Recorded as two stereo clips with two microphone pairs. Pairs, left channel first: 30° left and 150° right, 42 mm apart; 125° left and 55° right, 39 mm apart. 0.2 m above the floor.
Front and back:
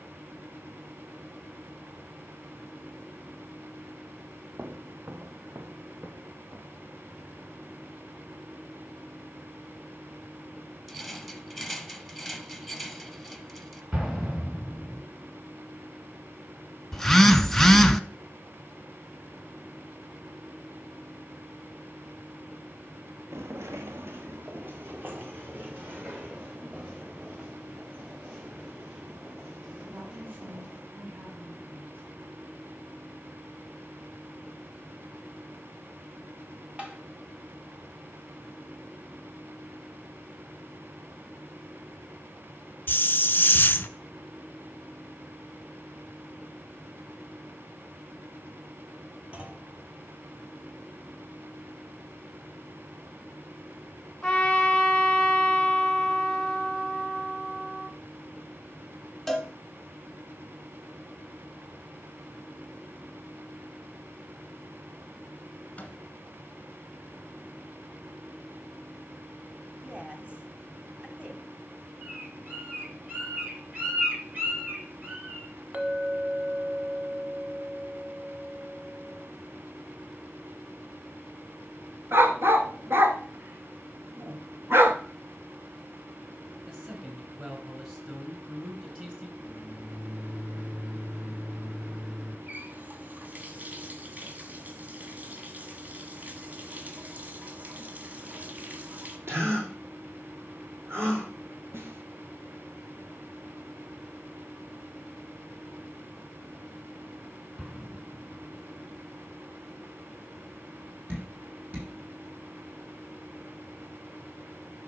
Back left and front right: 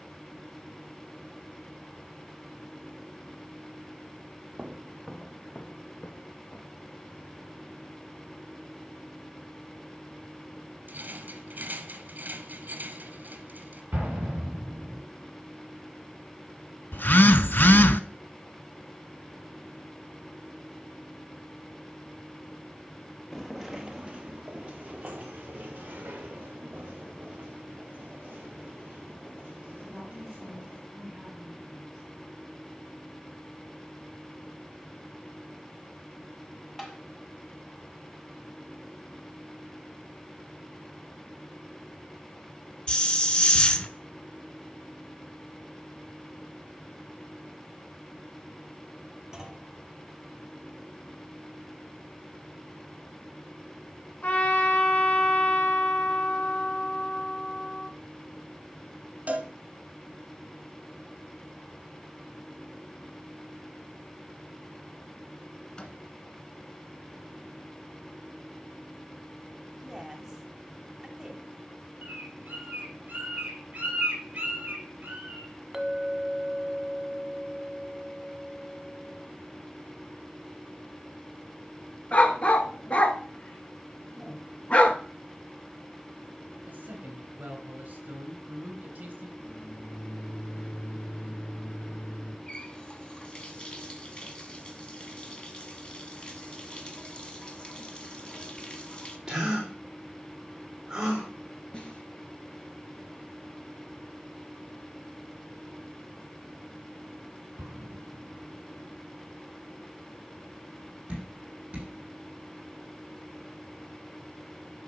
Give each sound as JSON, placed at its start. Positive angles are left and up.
{"t": 4.6, "sound": "footsteps", "azimuth_deg": -110, "distance_m": 0.5}
{"t": 10.9, "sound": "a rattle", "azimuth_deg": -55, "distance_m": 1.0}
{"t": 13.9, "sound": "an explosion", "azimuth_deg": -85, "distance_m": 4.5}
{"t": 16.9, "sound": "a phone buzzing", "azimuth_deg": 105, "distance_m": 0.5}
{"t": 23.3, "sound": "footsteps", "azimuth_deg": -150, "distance_m": 0.7}
{"t": 29.8, "sound": "a woman speaking", "azimuth_deg": -130, "distance_m": 1.7}
{"t": 36.8, "sound": "tapping", "azimuth_deg": -160, "distance_m": 1.7}
{"t": 42.9, "sound": "a hiss", "azimuth_deg": 65, "distance_m": 0.6}
{"t": 49.3, "sound": "a clunk", "azimuth_deg": -115, "distance_m": 1.1}
{"t": 54.2, "sound": "a trumpet", "azimuth_deg": 105, "distance_m": 1.9}
{"t": 59.3, "sound": "a cowbell", "azimuth_deg": -55, "distance_m": 1.5}
{"t": 65.8, "sound": "a microwave", "azimuth_deg": 75, "distance_m": 1.7}
{"t": 69.7, "sound": "a woman speaking", "azimuth_deg": -120, "distance_m": 1.2}
{"t": 72.0, "sound": "a bird", "azimuth_deg": -100, "distance_m": 3.0}
{"t": 75.7, "sound": "a clink", "azimuth_deg": -120, "distance_m": 1.1}
{"t": 82.1, "sound": "a dog barking", "azimuth_deg": -175, "distance_m": 1.0}
{"t": 86.7, "sound": "a man speaking", "azimuth_deg": -90, "distance_m": 3.0}
{"t": 89.4, "sound": "a microwave", "azimuth_deg": 150, "distance_m": 2.0}
{"t": 92.5, "sound": "a running tap", "azimuth_deg": 180, "distance_m": 1.2}
{"t": 99.3, "sound": "a gasp", "azimuth_deg": -125, "distance_m": 4.0}
{"t": 101.7, "sound": "a snare drum", "azimuth_deg": -165, "distance_m": 1.7}
{"t": 107.6, "sound": "an explosion", "azimuth_deg": -70, "distance_m": 1.9}
{"t": 111.1, "sound": "dripping", "azimuth_deg": -110, "distance_m": 6.5}